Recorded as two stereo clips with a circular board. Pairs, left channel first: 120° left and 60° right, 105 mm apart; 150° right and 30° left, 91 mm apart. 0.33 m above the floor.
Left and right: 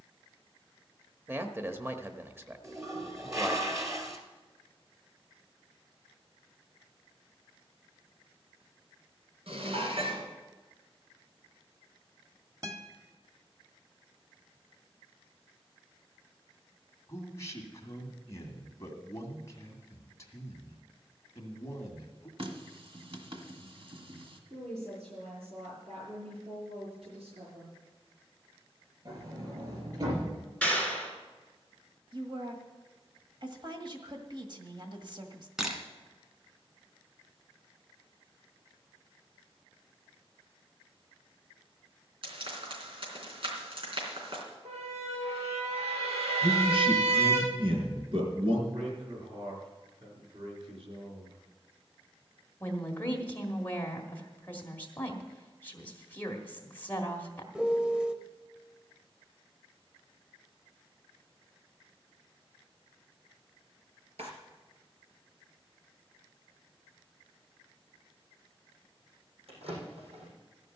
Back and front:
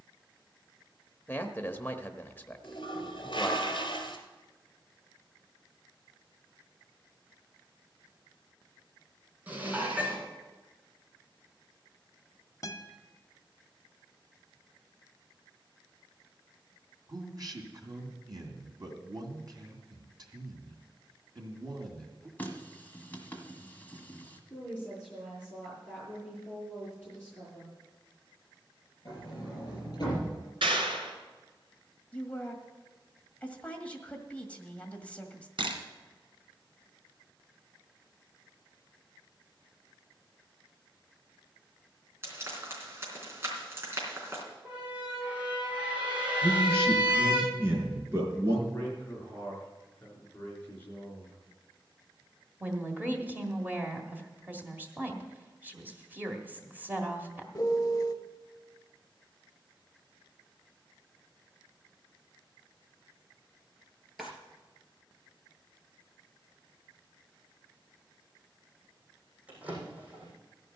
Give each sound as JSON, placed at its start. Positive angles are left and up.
{"t": 1.3, "sound": "a man speaking", "azimuth_deg": -105, "distance_m": 0.9}
{"t": 2.6, "sound": "a toilet flushing", "azimuth_deg": -120, "distance_m": 1.7}
{"t": 9.5, "sound": "dishes clattering", "azimuth_deg": -40, "distance_m": 2.0}
{"t": 12.6, "sound": "a guitar", "azimuth_deg": -110, "distance_m": 1.2}
{"t": 17.1, "sound": "a man speaking", "azimuth_deg": 65, "distance_m": 2.0}
{"t": 22.4, "sound": "a running tap", "azimuth_deg": -80, "distance_m": 1.4}
{"t": 24.5, "sound": "a woman speaking", "azimuth_deg": -80, "distance_m": 6.5}
{"t": 29.1, "sound": "a sliding door", "azimuth_deg": -110, "distance_m": 6.5}
{"t": 30.6, "sound": "a clap", "azimuth_deg": 40, "distance_m": 3.0}
{"t": 32.1, "sound": "a woman speaking", "azimuth_deg": -80, "distance_m": 1.7}
{"t": 35.6, "sound": "a camera shutter", "azimuth_deg": 25, "distance_m": 1.6}
{"t": 42.2, "sound": "frying", "azimuth_deg": -30, "distance_m": 3.5}
{"t": 44.6, "sound": "a squeak", "azimuth_deg": -50, "distance_m": 3.5}
{"t": 46.4, "sound": "a man speaking", "azimuth_deg": -35, "distance_m": 4.0}
{"t": 48.7, "sound": "a man speaking", "azimuth_deg": -85, "distance_m": 4.5}
{"t": 52.6, "sound": "a woman speaking", "azimuth_deg": 75, "distance_m": 1.5}
{"t": 57.5, "sound": "a piano", "azimuth_deg": -140, "distance_m": 0.9}
{"t": 64.2, "sound": "a drawer", "azimuth_deg": -60, "distance_m": 3.5}
{"t": 69.5, "sound": "a drawer", "azimuth_deg": -45, "distance_m": 4.5}